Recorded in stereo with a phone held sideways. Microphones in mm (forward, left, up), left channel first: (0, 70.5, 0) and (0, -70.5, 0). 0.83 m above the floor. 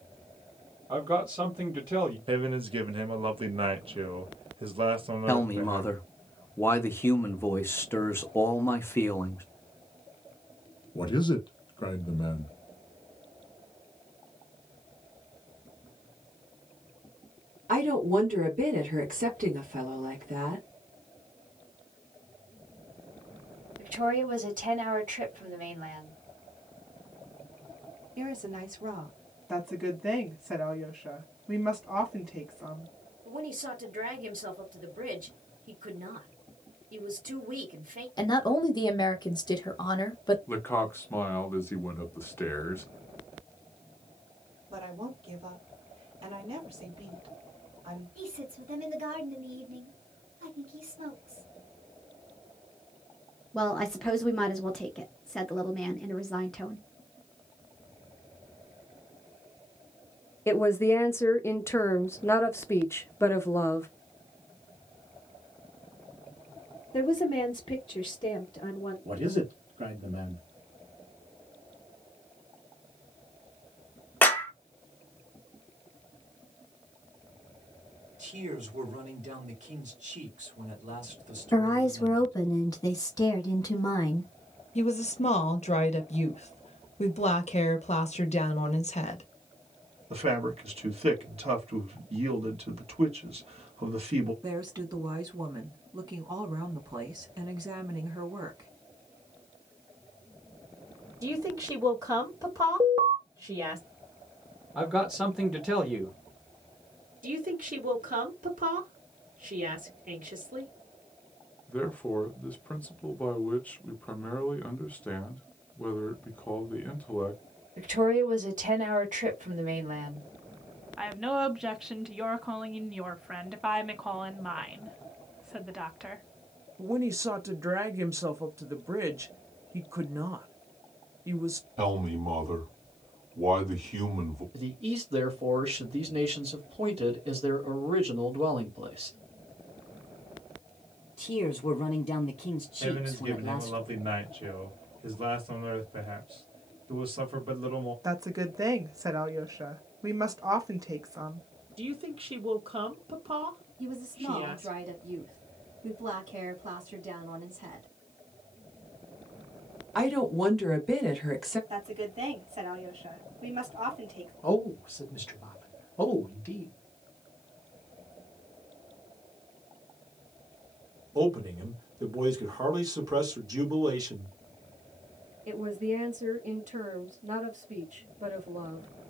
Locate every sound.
0.9 s a man speaking: 30° right (ahead or behind), 1.4 m
2.3 s a man speaking: 40° right (ahead or behind), 0.6 m
5.3 s a man speaking: 15° left (ahead or behind), 0.5 m
10.9 s a man speaking: 35° left (ahead or behind), 0.5 m
17.7 s a woman speaking: 70° right (ahead or behind), 1.3 m
23.8 s a woman speaking: 70° right (ahead or behind), 1.8 m
28.2 s a woman speaking: 75° right (ahead or behind), 1.3 m
29.5 s a woman speaking: 10° right (ahead or behind), 1.1 m
33.2 s a woman speaking: 75° right (ahead or behind), 1.5 m
38.2 s a woman speaking: 30° left (ahead or behind), 0.7 m
40.5 s a man speaking: 15° left (ahead or behind), 0.7 m
44.7 s a woman speaking: 40° right (ahead or behind), 1.8 m
48.1 s a woman speaking: 80° right, 2.0 m
53.5 s a woman speaking: 5° left (ahead or behind), 0.6 m
60.5 s a woman speaking: 20° left (ahead or behind), 0.5 m
66.9 s a woman speaking: 35° left (ahead or behind), 0.7 m
69.0 s a man speaking: 65° right (ahead or behind), 1.4 m
74.2 s a clap: 10° left (ahead or behind), 0.7 m
78.2 s a man speaking: 60° right (ahead or behind), 1.7 m
81.5 s a woman speaking: 25° left (ahead or behind), 1.0 m
84.8 s a woman speaking: 50° left (ahead or behind), 0.7 m
90.1 s a man speaking: 45° right (ahead or behind), 1.1 m
94.4 s a woman speaking: 30° right (ahead or behind), 1.3 m
101.2 s a woman speaking: 25° right (ahead or behind), 1.1 m
102.8 s an alarm: 30° right (ahead or behind), 0.7 m
104.8 s a man speaking: 5° right (ahead or behind), 0.7 m
107.2 s a woman speaking: 75° right (ahead or behind), 1.6 m
111.7 s a man speaking: 10° left (ahead or behind), 0.7 m
117.8 s a woman speaking: 65° right (ahead or behind), 1.6 m
121.0 s a woman speaking: 5° right (ahead or behind), 0.6 m
126.8 s a woman speaking: 20° right (ahead or behind), 0.6 m
131.8 s a man speaking: 50° right (ahead or behind), 1.8 m
134.5 s a man speaking: 50° right (ahead or behind), 1.4 m
141.2 s a man speaking: 50° left (ahead or behind), 0.6 m
142.8 s a man speaking: 40° right (ahead or behind), 1.3 m
148.0 s a woman speaking: 25° right (ahead or behind), 0.5 m
151.8 s a woman speaking: 40° right (ahead or behind), 0.9 m
153.8 s a woman speaking: 60° right (ahead or behind), 1.9 m
159.9 s a woman speaking: centre (ahead or behind), 1.1 m
161.7 s a woman speaking: 50° right (ahead or behind), 2.0 m
164.4 s a man speaking: 15° left (ahead or behind), 0.8 m
171.2 s a man speaking: 25° right (ahead or behind), 1.0 m
175.5 s a woman speaking: 60° right (ahead or behind), 1.0 m